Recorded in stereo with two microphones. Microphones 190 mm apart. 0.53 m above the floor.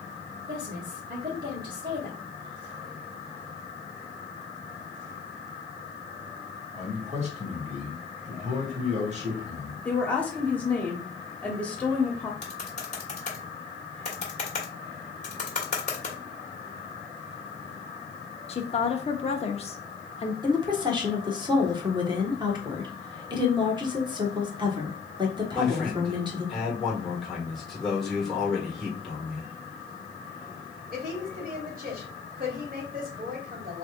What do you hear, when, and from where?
0.5 s a woman speaking: 50° right (ahead or behind), 1.5 m
6.7 s a man speaking: 35° right (ahead or behind), 1.6 m
9.8 s a woman speaking: 10° left (ahead or behind), 1.4 m
12.4 s typing on a keyboard: 40° left (ahead or behind), 1.4 m
18.5 s a woman speaking: 35° left (ahead or behind), 0.7 m
20.4 s a woman speaking: 25° right (ahead or behind), 1.1 m
25.5 s a man speaking: 5° left (ahead or behind), 1.6 m
30.9 s a woman speaking: 50° right (ahead or behind), 1.8 m